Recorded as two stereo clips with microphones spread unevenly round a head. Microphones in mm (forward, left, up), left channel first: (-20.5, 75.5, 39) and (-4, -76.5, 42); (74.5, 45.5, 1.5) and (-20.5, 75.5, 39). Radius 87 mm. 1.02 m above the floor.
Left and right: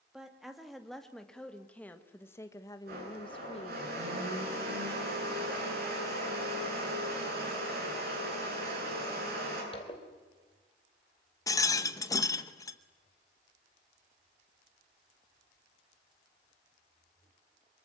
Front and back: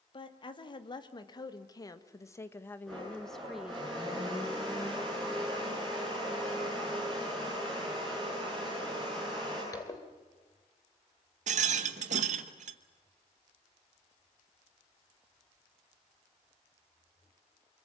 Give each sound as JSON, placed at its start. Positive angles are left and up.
{"t": 0.1, "sound": "a woman speaking", "azimuth_deg": 5, "distance_m": 2.5}
{"t": 2.9, "sound": "a blender", "azimuth_deg": -110, "distance_m": 8.0}
{"t": 9.7, "sound": "a zipper", "azimuth_deg": 40, "distance_m": 3.0}
{"t": 11.5, "sound": "a rattle", "azimuth_deg": 165, "distance_m": 1.1}